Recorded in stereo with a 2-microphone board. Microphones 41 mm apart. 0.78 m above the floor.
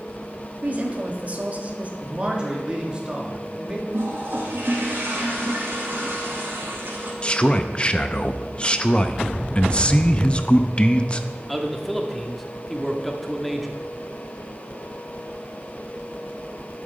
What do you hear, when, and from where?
0.6 s a woman speaking: 40° right (ahead or behind), 1.7 m
2.0 s a man speaking: 25° right (ahead or behind), 1.8 m
3.9 s a toilet flushing: 75° right (ahead or behind), 4 m
7.2 s a man speaking: 25° left (ahead or behind), 0.6 m
11.5 s a man speaking: 5° left (ahead or behind), 1.3 m